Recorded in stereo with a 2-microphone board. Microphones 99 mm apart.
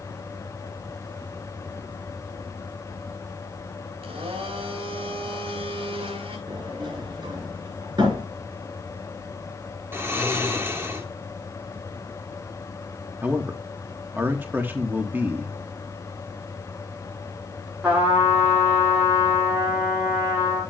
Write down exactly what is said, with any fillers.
However, our expression will be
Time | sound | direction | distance
4.0 | a blender | 75° right (ahead or behind) | 3.5 m
6.5 | a sliding door | 45° right (ahead or behind) | 4 m
9.9 | snoring | 25° right (ahead or behind) | 1.4 m
13.2 | a man speaking | 20° right (ahead or behind) | 1.0 m
17.8 | a trumpet | 15° right (ahead or behind) | 6.5 m